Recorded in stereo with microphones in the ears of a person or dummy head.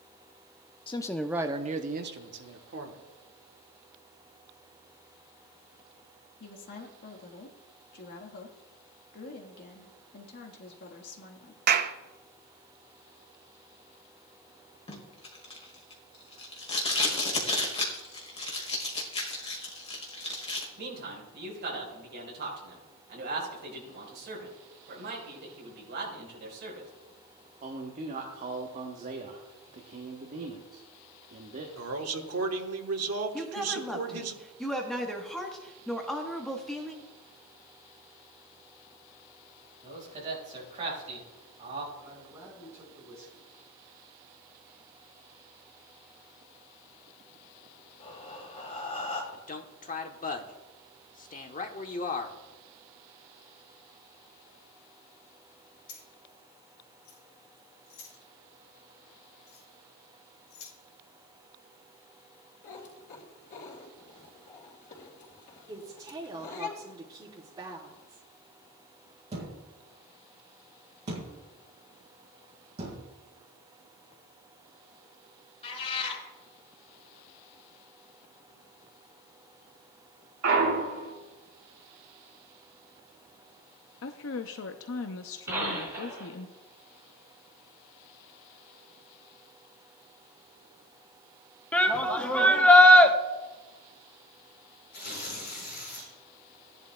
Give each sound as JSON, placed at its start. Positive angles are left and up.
{"t": 0.9, "sound": "a man speaking", "side_deg": 25, "distance_m": 0.6}
{"t": 6.4, "sound": "a woman speaking", "side_deg": 55, "distance_m": 1.5}
{"t": 11.7, "sound": "a clap", "side_deg": -40, "distance_m": 0.6}
{"t": 14.9, "sound": "tape being pulled", "side_deg": 30, "distance_m": 1.6}
{"t": 20.8, "sound": "a man speaking", "side_deg": -50, "distance_m": 4.5}
{"t": 27.6, "sound": "a man speaking", "side_deg": -35, "distance_m": 1.1}
{"t": 31.8, "sound": "a man speaking", "side_deg": -70, "distance_m": 1.2}
{"t": 33.3, "sound": "a woman speaking", "side_deg": 0, "distance_m": 1.2}
{"t": 39.8, "sound": "a man speaking", "side_deg": -30, "distance_m": 5.5}
{"t": 42.0, "sound": "a man speaking", "side_deg": -10, "distance_m": 4.5}
{"t": 48.0, "sound": "breathing", "side_deg": 35, "distance_m": 2.0}
{"t": 49.3, "sound": "a man speaking", "side_deg": 35, "distance_m": 0.9}
{"t": 55.9, "sound": "keys jangling", "side_deg": 70, "distance_m": 1.9}
{"t": 62.6, "sound": "a cat meowing", "side_deg": 45, "distance_m": 3.0}
{"t": 65.7, "sound": "a woman speaking", "side_deg": -25, "distance_m": 1.0}
{"t": 69.3, "sound": "a thud", "side_deg": -25, "distance_m": 2.0}
{"t": 75.6, "sound": "a cat meowing", "side_deg": 35, "distance_m": 3.5}
{"t": 80.4, "sound": "a clunk", "side_deg": -70, "distance_m": 2.0}
{"t": 84.0, "sound": "a woman speaking", "side_deg": 60, "distance_m": 0.7}
{"t": 85.5, "sound": "a gunshot", "side_deg": -10, "distance_m": 4.0}
{"t": 91.7, "sound": "a shout", "side_deg": 10, "distance_m": 1.1}
{"t": 94.9, "sound": "tearing paper", "side_deg": 50, "distance_m": 6.0}